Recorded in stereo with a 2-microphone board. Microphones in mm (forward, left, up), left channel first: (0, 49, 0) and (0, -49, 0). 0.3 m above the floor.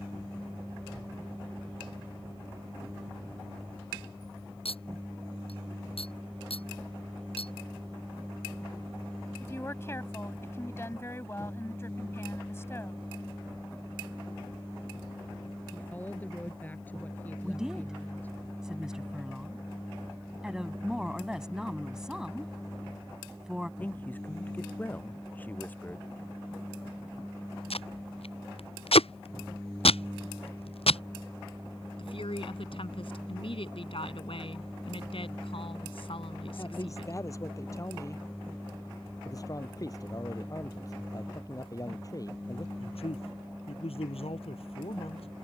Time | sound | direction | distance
4.7 | a clink | 75° left (ahead or behind) | ?
9.4 | a woman speaking | 25° left (ahead or behind) | ?
15.7 | a woman speaking | 20° left (ahead or behind) | ?
17.4 | a woman speaking | 5° right (ahead or behind) | ?
23.8 | a man speaking | 15° left (ahead or behind) | ?
27.7 | tape being pulled | 80° left | ?
32.0 | a woman speaking | 70° left (ahead or behind) | ?
36.6 | a woman speaking | 30° left (ahead or behind) | ?
39.2 | a man speaking | 35° left (ahead or behind) | ?
42.8 | a man speaking | 80° left | ?